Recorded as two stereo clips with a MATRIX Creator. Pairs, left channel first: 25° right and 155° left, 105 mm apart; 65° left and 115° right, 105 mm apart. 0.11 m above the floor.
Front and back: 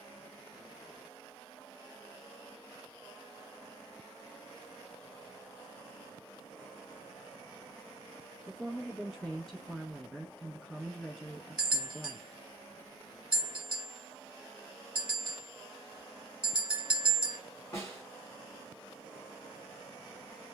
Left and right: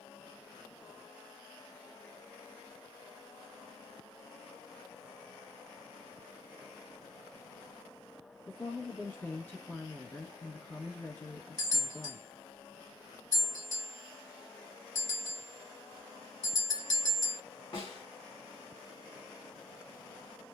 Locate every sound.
8.5 s a woman speaking: 55° left, 1.1 m
11.6 s a bell: 85° left, 2 m
17.7 s a snare drum: 35° left, 1.3 m